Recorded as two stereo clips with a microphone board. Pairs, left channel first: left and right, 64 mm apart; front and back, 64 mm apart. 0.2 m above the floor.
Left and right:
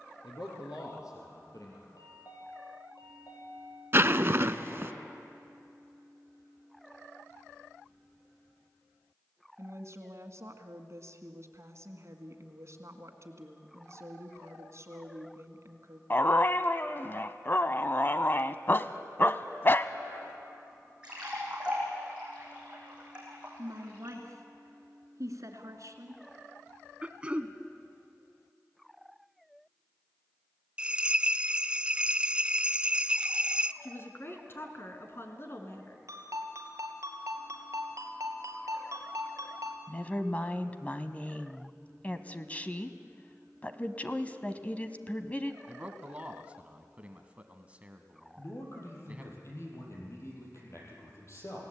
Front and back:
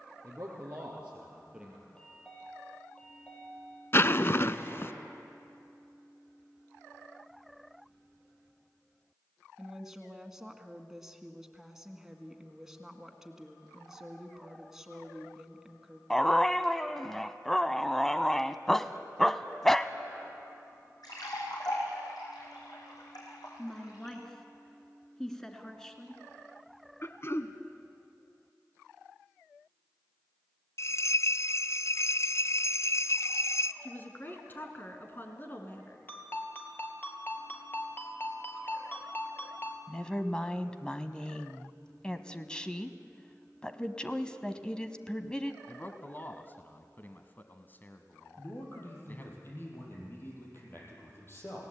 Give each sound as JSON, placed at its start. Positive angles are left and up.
{"t": 0.2, "sound": "a man speaking", "azimuth_deg": 120, "distance_m": 4.0}
{"t": 1.9, "sound": "a chime", "azimuth_deg": 75, "distance_m": 5.5}
{"t": 3.9, "sound": "a zipper", "azimuth_deg": -45, "distance_m": 0.6}
{"t": 9.6, "sound": "a woman speaking", "azimuth_deg": -100, "distance_m": 2.0}
{"t": 16.1, "sound": "a dog barking", "azimuth_deg": 80, "distance_m": 0.6}
{"t": 21.0, "sound": "a splash", "azimuth_deg": -15, "distance_m": 6.0}
{"t": 23.6, "sound": "a woman speaking", "azimuth_deg": -80, "distance_m": 2.5}
{"t": 27.0, "sound": "throat clearing", "azimuth_deg": -25, "distance_m": 1.1}
{"t": 30.8, "sound": "a bell", "azimuth_deg": -20, "distance_m": 0.6}
{"t": 33.8, "sound": "a woman speaking", "azimuth_deg": 50, "distance_m": 2.5}
{"t": 36.1, "sound": "a ringtone", "azimuth_deg": -60, "distance_m": 2.5}
{"t": 39.9, "sound": "a woman speaking", "azimuth_deg": 60, "distance_m": 1.1}
{"t": 45.7, "sound": "a man speaking", "azimuth_deg": -35, "distance_m": 1.2}
{"t": 48.4, "sound": "a man speaking", "azimuth_deg": 50, "distance_m": 6.5}